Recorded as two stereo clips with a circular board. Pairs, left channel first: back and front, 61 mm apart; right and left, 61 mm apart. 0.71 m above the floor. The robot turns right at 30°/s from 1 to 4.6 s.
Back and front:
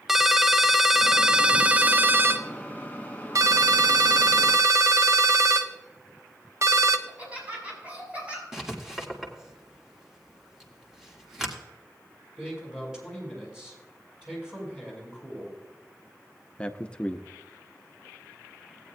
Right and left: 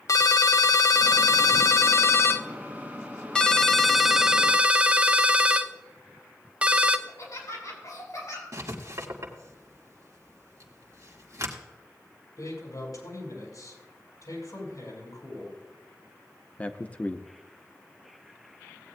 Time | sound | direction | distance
0.1 | a ringtone | 85° right | 0.7 m
7.1 | laughter | 70° right | 5 m
8.5 | writing | 85° left | 1.7 m
12.4 | a man speaking | 80° right | 5.5 m
16.6 | a man speaking | 125° right | 0.7 m